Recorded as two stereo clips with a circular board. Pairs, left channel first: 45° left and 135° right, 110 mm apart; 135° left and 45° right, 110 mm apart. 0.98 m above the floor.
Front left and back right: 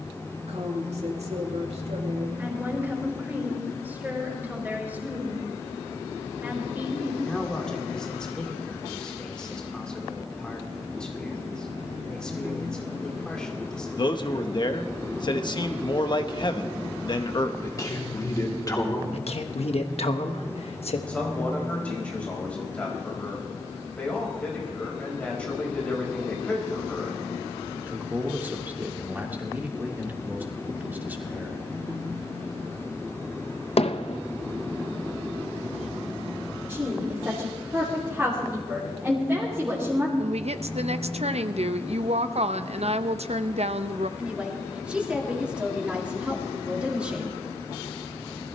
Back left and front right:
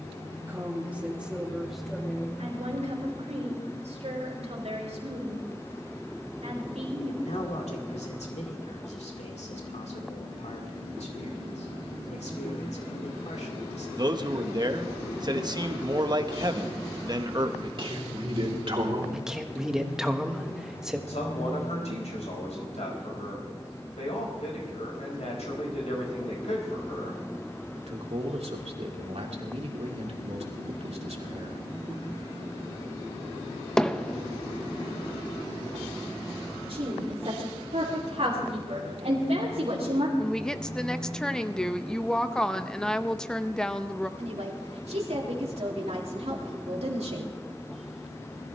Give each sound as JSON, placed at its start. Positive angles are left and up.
{"t": 0.5, "sound": "a woman speaking", "azimuth_deg": -115, "distance_m": 2.5}
{"t": 2.4, "sound": "a woman speaking", "azimuth_deg": -60, "distance_m": 4.0}
{"t": 7.2, "sound": "a man speaking", "azimuth_deg": 130, "distance_m": 2.0}
{"t": 14.0, "sound": "a man speaking", "azimuth_deg": 0, "distance_m": 1.0}
{"t": 17.6, "sound": "a man speaking", "azimuth_deg": -10, "distance_m": 3.0}
{"t": 19.1, "sound": "a man speaking", "azimuth_deg": 40, "distance_m": 1.2}
{"t": 21.1, "sound": "a man speaking", "azimuth_deg": 125, "distance_m": 5.0}
{"t": 27.7, "sound": "a man speaking", "azimuth_deg": -60, "distance_m": 2.5}
{"t": 33.8, "sound": "hammering", "azimuth_deg": 50, "distance_m": 0.6}
{"t": 36.7, "sound": "a woman speaking", "azimuth_deg": -60, "distance_m": 3.0}
{"t": 40.2, "sound": "a woman speaking", "azimuth_deg": -140, "distance_m": 0.6}
{"t": 44.2, "sound": "a woman speaking", "azimuth_deg": -55, "distance_m": 2.5}